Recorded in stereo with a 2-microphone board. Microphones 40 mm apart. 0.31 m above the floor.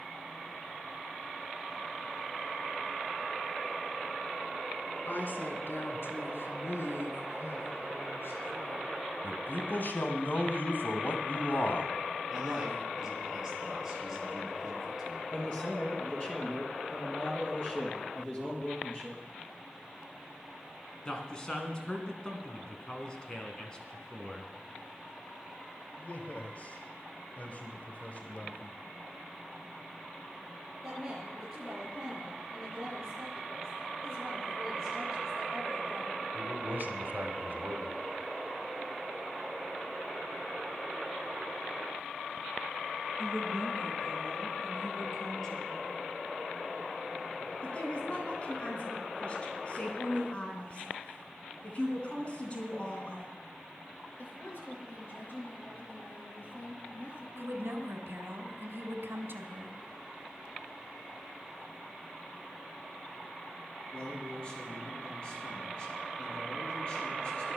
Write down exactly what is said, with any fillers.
I sat down to a humiliating half-hour's talk. The people shall know you for what you are. And life as it passed thus was of iniquity. And the center of the chamber had a model of a ship of his own workmanship. Doctor Silence heard the thumping of the collie's tail against the floor. Yes, answered the professor laughing. That man with the two-dollar planet and the glaring spectacles is one of the greatest judges that ever lived. But what wasn't the fact of his work? He would know her, and he would come to her. But there is none that can answer that question, save only I myself. If you will promise to do all I If once would be judging me everything and everything, nothing. He would know her, Carol, and he would come to her. Well, we also need to understand that all these things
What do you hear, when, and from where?
5.1 s a woman speaking: 50° left (ahead or behind), 3 m; by 8.9 s 55° left (ahead or behind), 4 m
9.2 s a man speaking: 50° left (ahead or behind), 2.5 m
12.3 s a man speaking: 10° right (ahead or behind), 7.5 m
15.3 s a man speaking: 30° left (ahead or behind), 5 m
21.1 s a man speaking: 20° left (ahead or behind), 3.5 m
26.0 s a man speaking: 40° left (ahead or behind), 1.3 m
30.8 s a woman speaking: 5° right (ahead or behind), 6.5 m
36.3 s a man speaking: 45° right (ahead or behind), 2 m
43.2 s a woman speaking: 10° left (ahead or behind), 7 m
47.6 s a woman speaking: 25° left (ahead or behind), 3 m
54.2 s a woman speaking: 55° left (ahead or behind), 5 m
57.4 s a woman speaking: 60° right (ahead or behind), 2.5 m
63.9 s a man speaking: 20° left (ahead or behind), 8.5 m